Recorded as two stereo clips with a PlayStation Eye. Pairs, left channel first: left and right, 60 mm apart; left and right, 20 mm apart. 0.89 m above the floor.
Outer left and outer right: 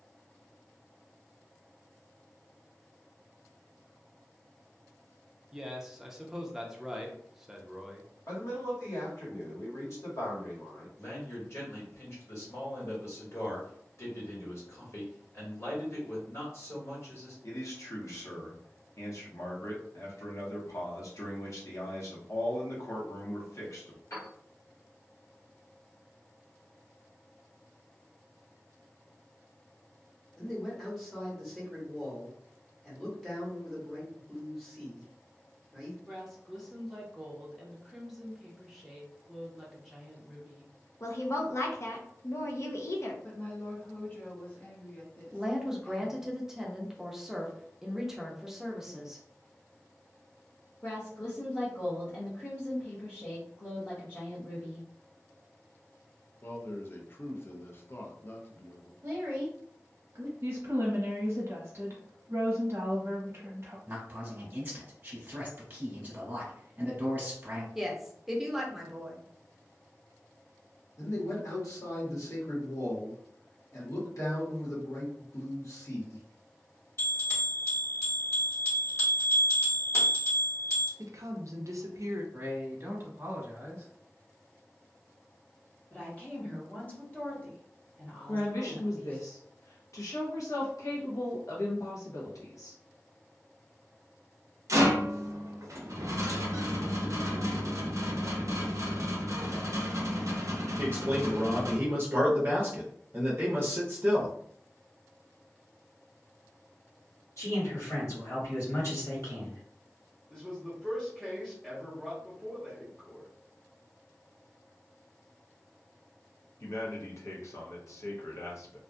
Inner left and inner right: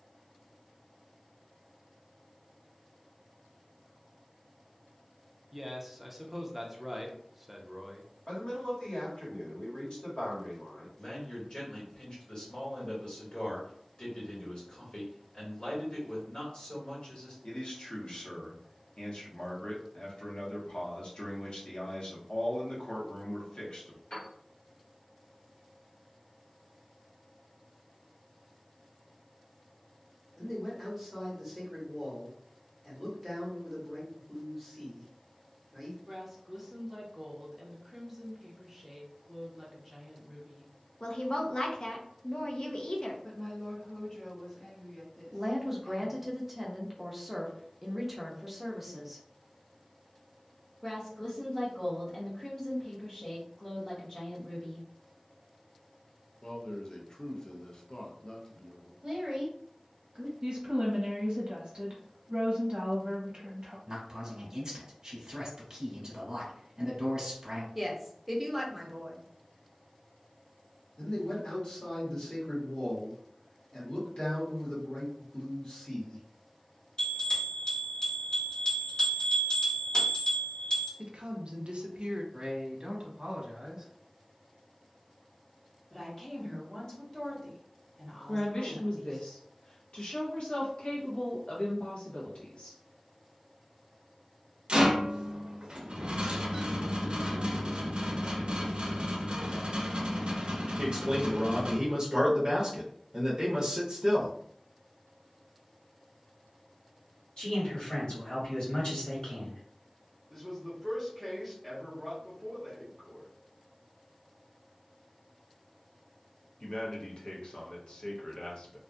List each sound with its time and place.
5.5 s a man speaking: 5° right (ahead or behind), 0.6 m
8.3 s a man speaking: 65° left (ahead or behind), 1.7 m
11.0 s a man speaking: 50° left (ahead or behind), 1.6 m
17.4 s a man speaking: 55° left (ahead or behind), 1.1 m
24.1 s a piano: 60° left (ahead or behind), 1.5 m
30.4 s a man speaking: 5° left (ahead or behind), 1.3 m
36.1 s a woman speaking: centre (ahead or behind), 0.7 m
41.0 s a woman speaking: 50° left (ahead or behind), 0.6 m
43.2 s a woman speaking: 25° left (ahead or behind), 0.8 m
45.3 s a woman speaking: 10° right (ahead or behind), 0.6 m
50.8 s a woman speaking: 45° left (ahead or behind), 0.8 m
56.4 s a man speaking: 40° left (ahead or behind), 0.5 m
59.0 s a woman speaking: 45° right (ahead or behind), 0.7 m
60.4 s a woman speaking: 45° right (ahead or behind), 1.1 m
63.9 s a man speaking: 30° right (ahead or behind), 1.1 m
67.8 s a woman speaking: 5° right (ahead or behind), 0.6 m
71.0 s a man speaking: 60° left (ahead or behind), 1.4 m
77.0 s a bell: 40° left (ahead or behind), 1.3 m
81.0 s a woman speaking: 60° right (ahead or behind), 0.5 m
82.3 s a man speaking: 45° right (ahead or behind), 1.1 m
85.9 s a woman speaking: 30° left (ahead or behind), 1.1 m
88.3 s a woman speaking: 65° left (ahead or behind), 0.8 m
94.7 s a rattle: 60° right (ahead or behind), 0.6 m
100.8 s a man speaking: 35° right (ahead or behind), 0.7 m
107.4 s a man speaking: 60° left (ahead or behind), 1.7 m
110.3 s a man speaking: 10° left (ahead or behind), 1.0 m
116.6 s a man speaking: 50° left (ahead or behind), 0.8 m